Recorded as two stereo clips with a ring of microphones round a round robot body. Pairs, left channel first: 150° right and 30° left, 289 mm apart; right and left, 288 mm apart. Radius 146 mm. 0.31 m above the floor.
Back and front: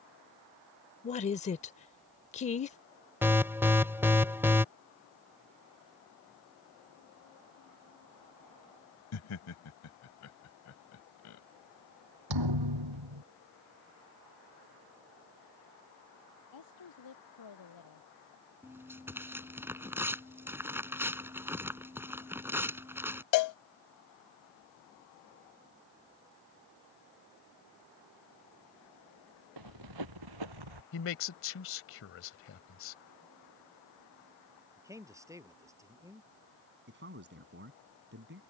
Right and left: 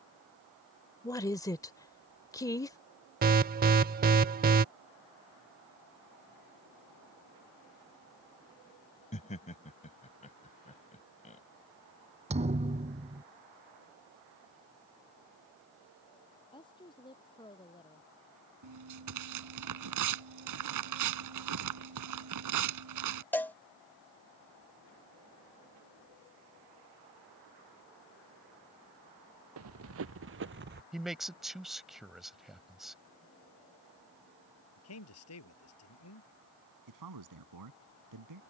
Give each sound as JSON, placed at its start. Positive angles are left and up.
{"t": 1.0, "sound": "a woman speaking", "azimuth_deg": -150}
{"t": 3.2, "sound": "an alarm", "azimuth_deg": 105}
{"t": 9.1, "sound": "laughter", "azimuth_deg": -150}
{"t": 12.3, "sound": "a thud", "azimuth_deg": 20}
{"t": 16.5, "sound": "a woman speaking", "azimuth_deg": -165}
{"t": 18.6, "sound": "tearing paper", "azimuth_deg": 110}
{"t": 23.3, "sound": "a cowbell", "azimuth_deg": -175}
{"t": 29.6, "sound": "running footsteps", "azimuth_deg": 50}
{"t": 30.9, "sound": "a man speaking", "azimuth_deg": 180}
{"t": 34.8, "sound": "a man speaking", "azimuth_deg": -50}
{"t": 36.9, "sound": "a man speaking", "azimuth_deg": 80}